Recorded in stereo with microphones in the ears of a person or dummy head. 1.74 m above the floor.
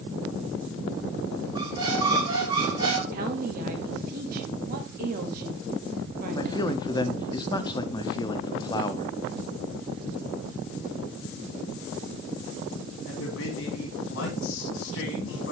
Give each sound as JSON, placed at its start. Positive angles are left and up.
{"t": 1.6, "sound": "a squeak", "side_deg": -30, "distance_m": 2.5}
{"t": 3.1, "sound": "a woman speaking", "side_deg": -50, "distance_m": 1.2}
{"t": 6.3, "sound": "a man speaking", "side_deg": 25, "distance_m": 0.8}
{"t": 13.1, "sound": "a man speaking", "side_deg": 75, "distance_m": 2.0}